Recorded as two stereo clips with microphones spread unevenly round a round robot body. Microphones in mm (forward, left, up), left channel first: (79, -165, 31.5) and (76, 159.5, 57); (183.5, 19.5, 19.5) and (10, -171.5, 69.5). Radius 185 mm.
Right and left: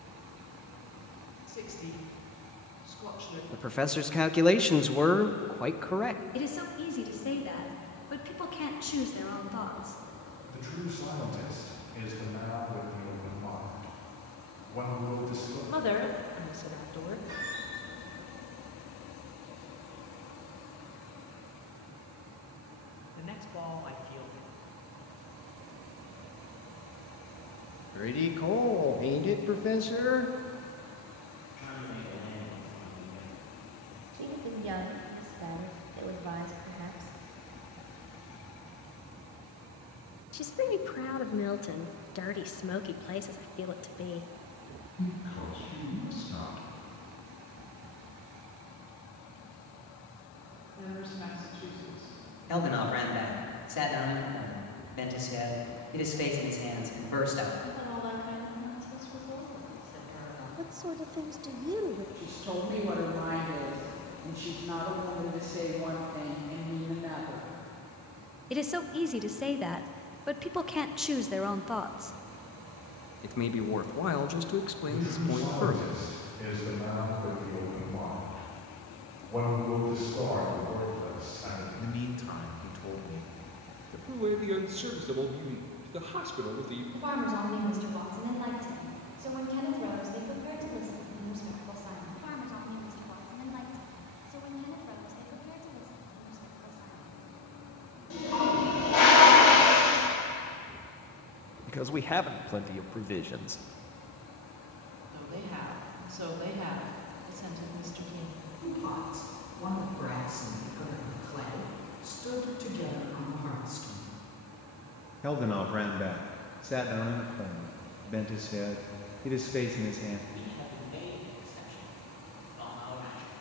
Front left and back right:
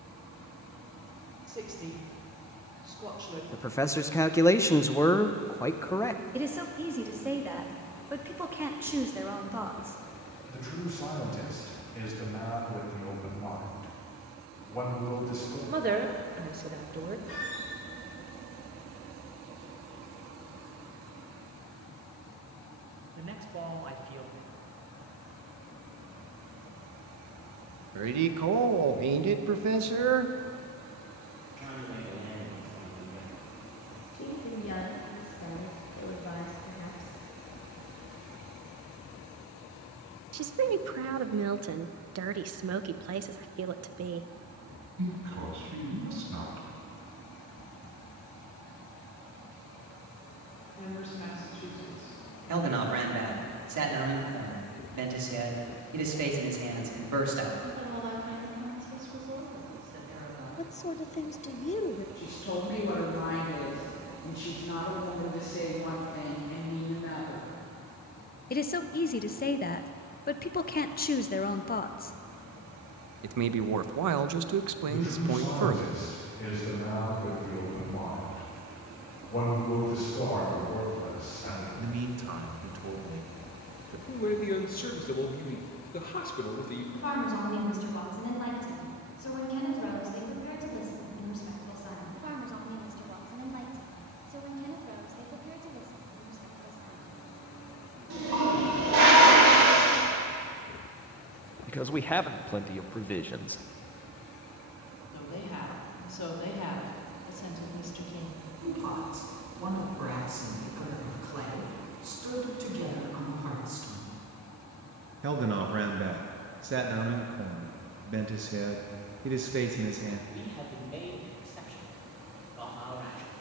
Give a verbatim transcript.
The professor's calculations were quite correct. It is so easy to say that, but people can't choose their own thoughts. The true scientist is the man with the open mind. One who will discover... Mother, I said afterward. The next ball, I feel better. Pretty cool, ain't it, Professor? Trying to make a landing before we begin. King and young, Spanish, ill-advised perhaps. She's very proud of Milton. Dirty, smoky place as I feel it to be. Because she must not. Amherst, Massachusetts. Elganov ran back, sat down in the corner, bent his head, hid his face in his hands, and burst out. And all that kind of nonsense was over, said Arabella. What sort of things do you do? She's told me what her mind is, and she's not a woman to say one thing and mean another. It is so easy to say that, but people can't choose their own thoughts. It may be worthwhile just to explain this point further. Is the man with the open mind. One who will discard the worthless and... In the meantime, he told me to put away the unserviceable beauty to the hospital with the... Farmers all knew Mister Watson and liked him. So when Kenneth rose, they prepared to listen in respectful silence. Farmers all knew Mister Watson and liked him. So when Kenneth rose, they prepared to listen in respectful silence. Because we haven't plenty of provisions. So they have, so they have, assented Mister King. Two pots, one of brass and the other of clay, stood together on the hearthstone. Elganov ran back, sat down in a corner, bent his head, hid his face in his hand. We have been made an exception. Not our action.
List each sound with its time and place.
1.5 s a woman speaking: 55° right, 2.5 m
3.5 s a man speaking: 10° right, 0.7 m
6.3 s a woman speaking: 45° right, 1.6 m
10.5 s a man speaking: 30° right, 5 m
15.7 s a woman speaking: 75° right, 1.5 m
17.3 s a squeak: 10° left, 5 m
23.2 s a man speaking: 100° right, 1.3 m
27.9 s a man speaking: 135° right, 0.7 m
31.5 s a man speaking: 70° right, 2.5 m
34.1 s a woman speaking: 95° left, 0.8 m
40.3 s a woman speaking: 115° right, 0.6 m
45.0 s a man speaking: 145° right, 3 m
50.8 s a woman speaking: 15° right, 3 m
52.5 s a man speaking: 125° right, 1.9 m
57.6 s a woman speaking: 85° right, 4.5 m
60.6 s a woman speaking: 10° left, 0.6 m
62.1 s a woman speaking: 10° left, 2 m
68.5 s a woman speaking: straight ahead, 0.7 m
73.2 s a man speaking: 135° right, 0.6 m
74.9 s a man speaking: straight ahead, 5 m
81.8 s a man speaking: 125° right, 1.3 m
84.1 s a man speaking: 20° left, 1.1 m
86.9 s a woman speaking: 20° left, 4 m
92.2 s a woman speaking: 75° right, 2.5 m
98.1 s a toilet flushing: 130° right, 3 m
101.7 s a man speaking: 15° right, 0.6 m
105.1 s a woman speaking: 50° left, 1.8 m
108.6 s a woman speaking: 145° right, 4 m
115.2 s a man speaking: 170° right, 0.6 m
120.3 s a man speaking: 40° right, 4.5 m